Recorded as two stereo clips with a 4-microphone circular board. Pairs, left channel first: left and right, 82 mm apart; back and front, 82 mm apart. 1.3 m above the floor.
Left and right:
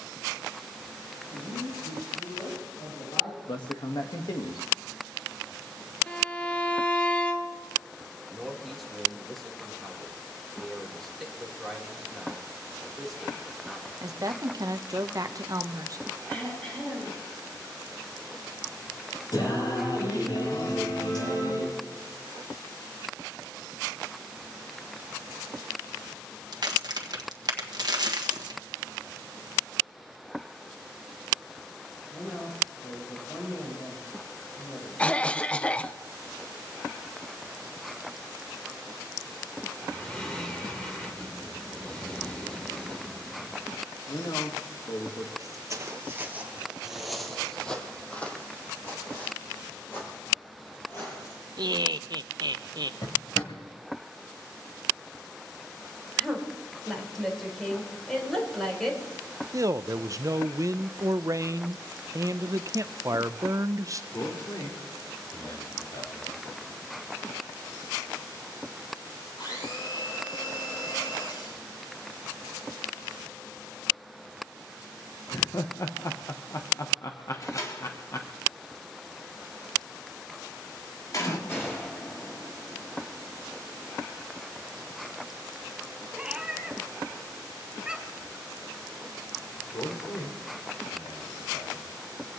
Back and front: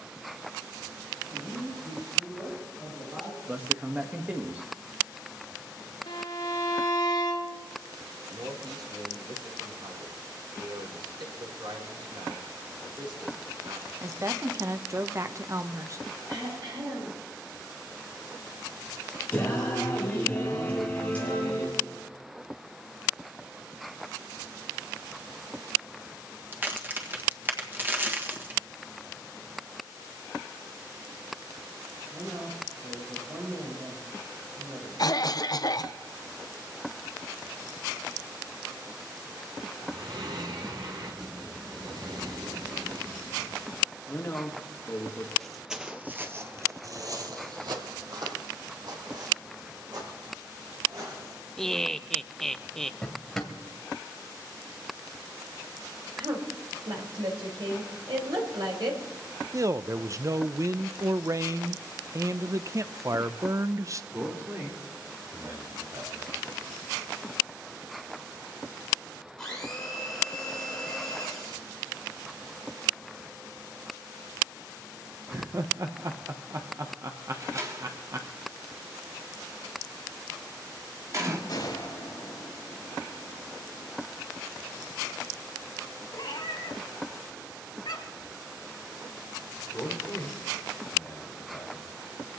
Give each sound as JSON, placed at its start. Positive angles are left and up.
{"t": 1.3, "sound": "a man speaking", "azimuth_deg": 70, "distance_m": 10.0}
{"t": 3.5, "sound": "a man speaking", "azimuth_deg": 70, "distance_m": 1.4}
{"t": 6.1, "sound": "a violin", "azimuth_deg": 160, "distance_m": 1.4}
{"t": 8.3, "sound": "a man speaking", "azimuth_deg": 0, "distance_m": 3.5}
{"t": 14.0, "sound": "a woman speaking", "azimuth_deg": -50, "distance_m": 0.9}
{"t": 16.3, "sound": "throat clearing", "azimuth_deg": 20, "distance_m": 8.0}
{"t": 19.3, "sound": "singing", "azimuth_deg": 110, "distance_m": 6.0}
{"t": 26.5, "sound": "a crack", "azimuth_deg": -65, "distance_m": 1.6}
{"t": 32.1, "sound": "a woman speaking", "azimuth_deg": 40, "distance_m": 5.5}
{"t": 35.0, "sound": "a cough", "azimuth_deg": 160, "distance_m": 0.7}
{"t": 39.8, "sound": "breathing", "azimuth_deg": 10, "distance_m": 3.0}
{"t": 44.1, "sound": "a woman speaking", "azimuth_deg": 120, "distance_m": 1.6}
{"t": 45.4, "sound": "footsteps", "azimuth_deg": -95, "distance_m": 1.8}
{"t": 51.6, "sound": "laughter", "azimuth_deg": -95, "distance_m": 0.7}
{"t": 53.0, "sound": "a drawer", "azimuth_deg": 100, "distance_m": 2.0}
{"t": 56.2, "sound": "a woman speaking", "azimuth_deg": 0, "distance_m": 4.5}
{"t": 59.5, "sound": "a man speaking", "azimuth_deg": -45, "distance_m": 0.6}
{"t": 64.1, "sound": "a man speaking", "azimuth_deg": 50, "distance_m": 4.0}
{"t": 69.4, "sound": "a blender", "azimuth_deg": 100, "distance_m": 6.5}
{"t": 75.3, "sound": "laughter", "azimuth_deg": 45, "distance_m": 0.9}
{"t": 77.3, "sound": "a door slam", "azimuth_deg": 45, "distance_m": 2.0}
{"t": 81.5, "sound": "a gunshot", "azimuth_deg": 145, "distance_m": 6.5}
{"t": 86.1, "sound": "a cat meowing", "azimuth_deg": -170, "distance_m": 3.0}
{"t": 89.7, "sound": "a man speaking", "azimuth_deg": 120, "distance_m": 5.0}